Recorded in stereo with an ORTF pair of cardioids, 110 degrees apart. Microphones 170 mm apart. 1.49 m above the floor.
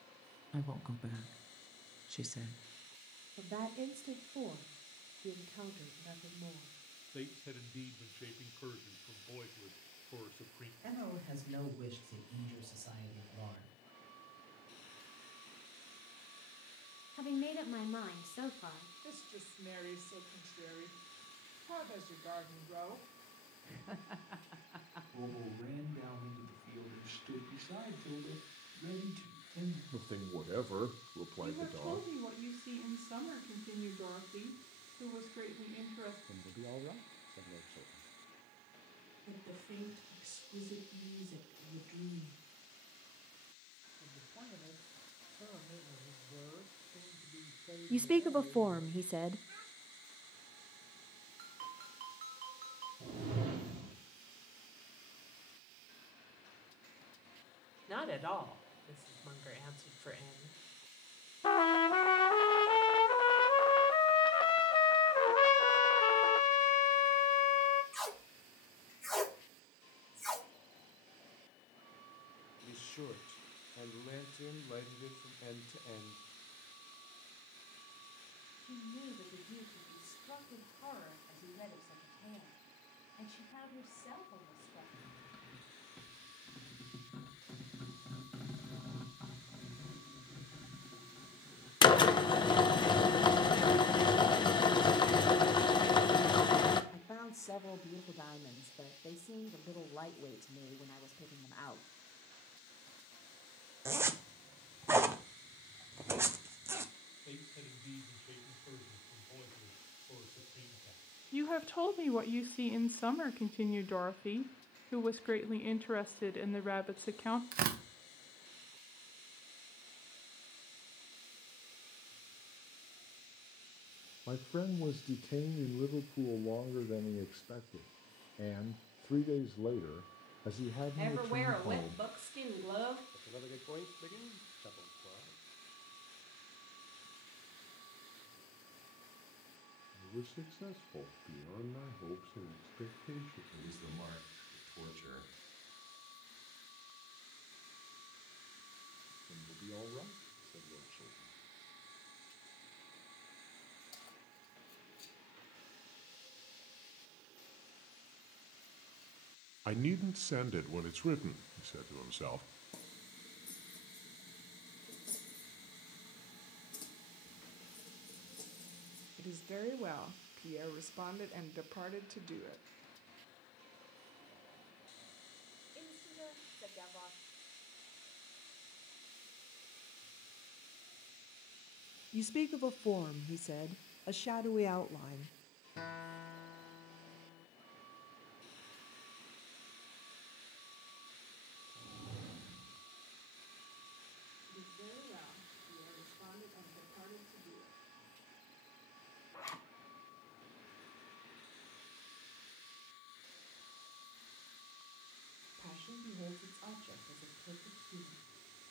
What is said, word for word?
I won't go back, she said. From that instant forth, he encountered nothing more. Fate had indeed been shaping Pershing from boyhood for a supreme... Emerald has no wish to injure society at large. Having made up my mind so far... Mistress Mary is so contrary. How does your garden grow? Bobo ran down into the field and stood beside Tilda, ready to tend her. Nothing whatever, replied the dog. You have told me what you see in summer, continued Dorothy, who was greatly interested. Then we'll be all right, said Lord Chilton. With the faint, exquisite music of a dream. Of the planet, you speak of a form, he said. Not at all, Missus Munger answered for Annie. Be short, and the lantern lighted it from end to end. She knew that the Duke would be struck with horror as he read of such a tale, and she found herself almost struck. I found several beautiful diamonds, but they seemed a little lightweight to me when I was picking them out. You have told me what you see in summer, continued Dorothy, who was greatly interested in the rabbit's account. My friend was detained in Liverpool longer than he expected, and three days later, as he hadn't returned home... Ever wear a wet buckskin glove? That's another good point, Biggin. Chuckled Claude. I was successful beyond my hopes and expectations. It was the mark of torture. Then we'll be all right, said Lord Chilton. I needn't send it when it's written, he said to himself. It is very well, Pierre responded and departed to do it. Instanter, said Gavroche. You speak of a form, he said, a shadowy outline. Passion beholds its object as a perfect human.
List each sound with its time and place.
0.5 s a woman speaking: 5° right, 0.8 m
3.4 s a woman speaking: 60° right, 1.7 m
7.1 s a man speaking: 10° left, 1.3 m
10.8 s a man speaking: 65° right, 4 m
17.2 s a woman speaking: 65° left, 1.7 m
19.0 s a woman speaking: 60° right, 3 m
23.6 s laughter: 10° right, 1.4 m
25.1 s a man speaking: 60° right, 4 m
29.9 s a man speaking: 30° right, 1.1 m
31.4 s a woman speaking: 60° right, 3 m
36.3 s a man speaking: 70° right, 0.7 m
39.3 s a woman speaking: 70° right, 5 m
44.0 s a man speaking: straight ahead, 2.0 m
47.9 s a woman speaking: 5° right, 0.5 m
49.5 s a child speaking: 30° right, 2 m
51.4 s a ringtone: 60° right, 4.5 m
53.0 s a whoosh: 60° right, 2.5 m
57.9 s a woman speaking: straight ahead, 2 m
61.4 s a trumpet: 30° left, 0.6 m
65.4 s a trumpet: 50° left, 0.8 m
67.9 s tape being pulled: straight ahead, 1.7 m
72.6 s a man speaking: 50° left, 1.3 m
78.6 s a woman speaking: 40° left, 3 m
84.9 s cutlery clinking: 5° left, 1.7 m
91.8 s a drill: 25° left, 0.9 m
96.9 s a woman speaking: 20° left, 1.4 m
103.8 s a zipper: 15° right, 1.0 m
107.2 s a man speaking: 50° left, 3.5 m
111.3 s a woman speaking: 10° left, 0.7 m
117.5 s tearing paper: 60° right, 0.9 m
124.3 s a man speaking: 30° left, 0.6 m
131.0 s a woman speaking: 55° right, 3 m
133.1 s a man speaking: 25° left, 1.2 m
139.9 s a man speaking: 10° left, 1.1 m
143.5 s a man speaking: 60° right, 4 m
149.3 s a man speaking: 5° right, 1.5 m
153.9 s keys jangling: 70° left, 2.5 m
159.7 s a man speaking: 40° right, 0.7 m
162.7 s keys jangling: 25° left, 1.5 m
169.2 s a woman speaking: 50° right, 1.0 m
175.8 s a woman speaking: 15° left, 2 m
182.1 s a woman speaking: 40° left, 0.6 m
185.8 s a guitar: 65° left, 1.6 m
191.8 s a whoosh: 60° right, 2.5 m
194.5 s a woman speaking: 65° right, 3.5 m
199.3 s a zipper: 20° left, 1.3 m
205.6 s a woman speaking: 50° right, 3 m